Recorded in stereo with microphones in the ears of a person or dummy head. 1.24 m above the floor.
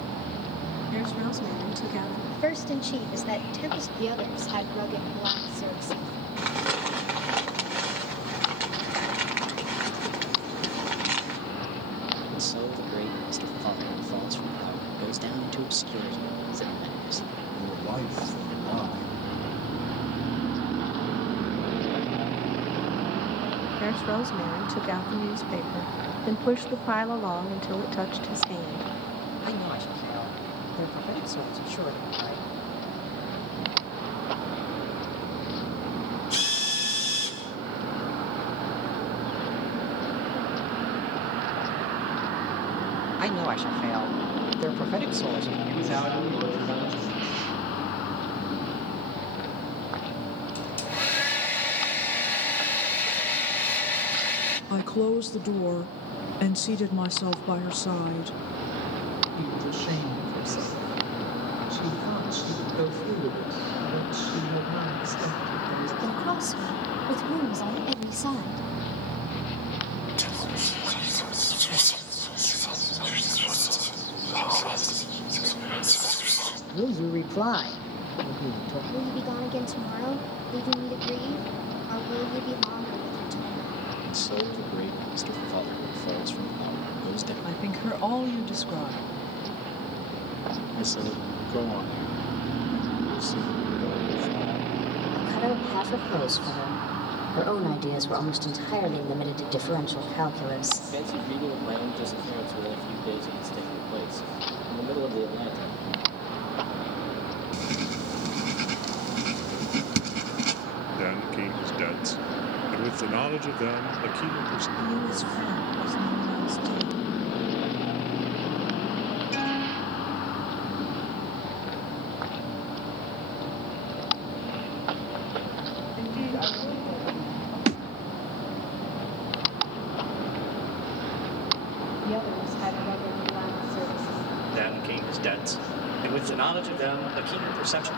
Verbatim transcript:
There's Rosemary took out. First in chief is that Tempest the others had rugged black Xerxes. And so the great Mister Father falls from power, goes down into obscurity, said Mendes. Your wife and mine. Nurse Rosemary took out the newspaper, then pushed the pile along until it touched his hand. I know I should carry on. Their prophetic souls are sure to be right. I know I shall fail. Their prophetic souls are without I closed the door and seated myself by her side. He was ashamed of herself. She thought she would go through with it, but she had not expected those across her, with rooms on every side. Will you reply? Will you be gone again tomorrow, leaving me to grieve, or will you be longer with your time? And so the great Mister Fatherhood falls from power, goes down. I think her all you describe. I said, go on. You'll see I cut out half her clothes for her. Her own ideas were almost entirely limited to differential calculus. Fancy reading of my own disappearance within a few days of its taking place, in the middle of the Atlantic. Then came his debts, and with the knowledge of them, a keener perspective. He was friend, was no one else did. The others had rugged black Xerxes. Then came his debts, and with the knowledge of them, a keener perception.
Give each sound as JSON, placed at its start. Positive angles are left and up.
{"t": 0.9, "sound": "a woman speaking", "side_deg": -40, "distance_m": 8.5}
{"t": 2.3, "sound": "a woman speaking", "side_deg": 30, "distance_m": 1.2}
{"t": 4.0, "sound": "a woman speaking", "side_deg": -20, "distance_m": 2.5}
{"t": 6.4, "sound": "crumpling", "side_deg": -5, "distance_m": 2.5}
{"t": 12.3, "sound": "a man speaking", "side_deg": -75, "distance_m": 1.2}
{"t": 17.5, "sound": "a man speaking", "side_deg": 20, "distance_m": 5.0}
{"t": 23.8, "sound": "a woman speaking", "side_deg": 15, "distance_m": 1.2}
{"t": 29.4, "sound": "a man speaking", "side_deg": 75, "distance_m": 1.0}
{"t": 36.3, "sound": "a drill", "side_deg": 40, "distance_m": 5.0}
{"t": 43.2, "sound": "a man speaking", "side_deg": 0, "distance_m": 1.1}
{"t": 45.6, "sound": "a man speaking", "side_deg": 0, "distance_m": 9.0}
{"t": 50.5, "sound": "a hair dryer", "side_deg": 0, "distance_m": 0.9}
{"t": 54.7, "sound": "a woman speaking", "side_deg": 50, "distance_m": 0.6}
{"t": 59.4, "sound": "a woman speaking", "side_deg": -65, "distance_m": 4.5}
{"t": 66.0, "sound": "a woman speaking", "side_deg": 25, "distance_m": 2.5}
{"t": 70.2, "sound": "whispering", "side_deg": 15, "distance_m": 0.5}
{"t": 76.7, "sound": "a man speaking", "side_deg": 25, "distance_m": 0.8}
{"t": 78.9, "sound": "a woman speaking", "side_deg": 15, "distance_m": 1.0}
{"t": 84.1, "sound": "a man speaking", "side_deg": 55, "distance_m": 1.3}
{"t": 87.4, "sound": "a woman speaking", "side_deg": 5, "distance_m": 0.9}
{"t": 90.7, "sound": "a man speaking", "side_deg": 35, "distance_m": 2.5}
{"t": 95.1, "sound": "a woman speaking", "side_deg": 25, "distance_m": 5.0}
{"t": 100.9, "sound": "a man speaking", "side_deg": -20, "distance_m": 2.0}
{"t": 107.5, "sound": "writing", "side_deg": -70, "distance_m": 1.5}
{"t": 111.0, "sound": "a man speaking", "side_deg": -45, "distance_m": 0.5}
{"t": 114.8, "sound": "a woman speaking", "side_deg": -15, "distance_m": 6.0}
{"t": 119.3, "sound": "a guitar", "side_deg": 35, "distance_m": 9.5}
{"t": 126.0, "sound": "a woman speaking", "side_deg": 45, "distance_m": 5.5}
{"t": 127.7, "sound": "a thud", "side_deg": -45, "distance_m": 1.1}
{"t": 132.0, "sound": "a woman speaking", "side_deg": 5, "distance_m": 5.0}
{"t": 134.5, "sound": "a man speaking", "side_deg": -45, "distance_m": 3.5}